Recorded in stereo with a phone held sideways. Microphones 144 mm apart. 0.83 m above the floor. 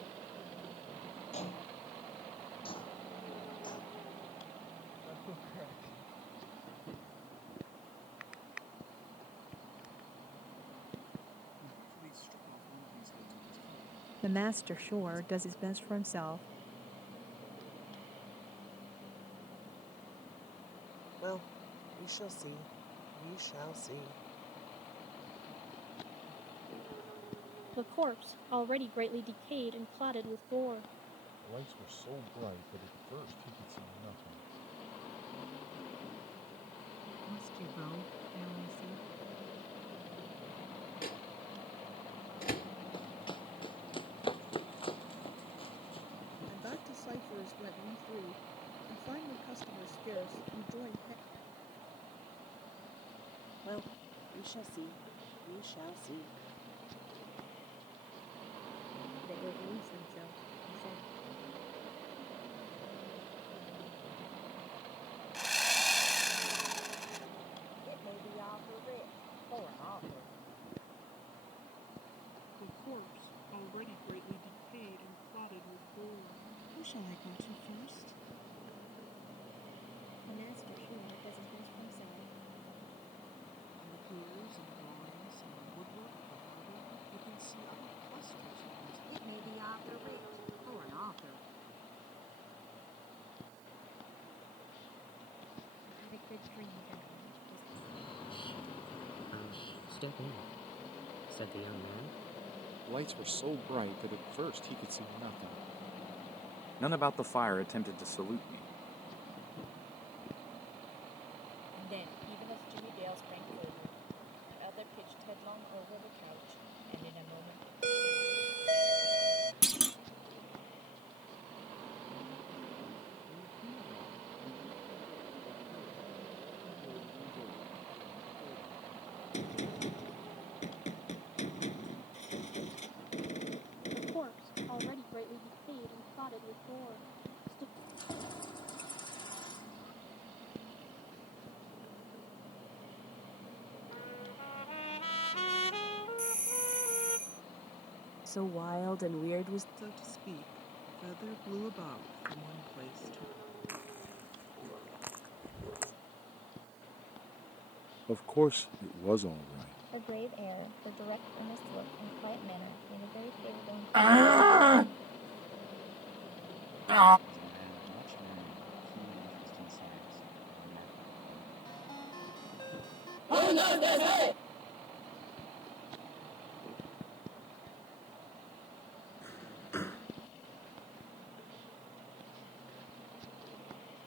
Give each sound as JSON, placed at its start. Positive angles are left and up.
{"t": 1.3, "sound": "footsteps", "side_deg": 50}
{"t": 5.0, "sound": "a crack", "side_deg": -5}
{"t": 11.6, "sound": "a man speaking", "side_deg": -85}
{"t": 14.2, "sound": "a woman speaking", "side_deg": -15}
{"t": 21.2, "sound": "a woman speaking", "side_deg": 25}
{"t": 27.8, "sound": "a woman speaking", "side_deg": -50}
{"t": 31.4, "sound": "a man speaking", "side_deg": -45}
{"t": 37.3, "sound": "a woman speaking", "side_deg": 5}
{"t": 41.0, "sound": "a microwave", "side_deg": 85}
{"t": 42.9, "sound": "running footsteps", "side_deg": 35}
{"t": 46.5, "sound": "a woman speaking", "side_deg": -25}
{"t": 50.1, "sound": "a cowbell", "side_deg": 35}
{"t": 53.6, "sound": "a woman speaking", "side_deg": 30}
{"t": 59.2, "sound": "a woman speaking", "side_deg": 0}
{"t": 65.3, "sound": "sawing", "side_deg": 0}
{"t": 67.9, "sound": "a woman speaking", "side_deg": 20}
{"t": 72.6, "sound": "a woman speaking", "side_deg": 65}
{"t": 76.8, "sound": "a woman speaking", "side_deg": 55}
{"t": 80.3, "sound": "a woman speaking", "side_deg": 50}
{"t": 83.8, "sound": "a woman speaking", "side_deg": 30}
{"t": 89.1, "sound": "a woman speaking", "side_deg": -20}
{"t": 95.8, "sound": "a woman speaking", "side_deg": 75}
{"t": 97.7, "sound": "a bird", "side_deg": 35}
{"t": 99.3, "sound": "a man speaking", "side_deg": 35}
{"t": 102.8, "sound": "a man speaking", "side_deg": -40}
{"t": 106.8, "sound": "a man speaking", "side_deg": 20}
{"t": 111.7, "sound": "a woman speaking", "side_deg": -55}
{"t": 117.8, "sound": "a doorbell", "side_deg": -65}
{"t": 119.6, "sound": "a clunk", "side_deg": -5}
{"t": 123.3, "sound": "a man speaking", "side_deg": -10}
{"t": 129.3, "sound": "a gunshot", "side_deg": 55}
{"t": 133.9, "sound": "a woman speaking", "side_deg": 35}
{"t": 137.8, "sound": "keys jangling", "side_deg": 35}
{"t": 143.9, "sound": "a trumpet", "side_deg": 50}
{"t": 146.2, "sound": "a doorbell", "side_deg": 65}
{"t": 148.3, "sound": "a woman speaking", "side_deg": 25}
{"t": 149.8, "sound": "a woman speaking", "side_deg": 5}
{"t": 152.2, "sound": "a clap", "side_deg": -15}
{"t": 153.7, "sound": "chewing", "side_deg": -15}
{"t": 158.1, "sound": "a man speaking", "side_deg": 15}
{"t": 159.9, "sound": "a woman speaking", "side_deg": 45}
{"t": 163.9, "sound": "a shout", "side_deg": -35}
{"t": 167.3, "sound": "a man speaking", "side_deg": -65}
{"t": 171.7, "sound": "a ringtone", "side_deg": 30}
{"t": 173.3, "sound": "a shout", "side_deg": -35}
{"t": 179.2, "sound": "a drawer", "side_deg": 20}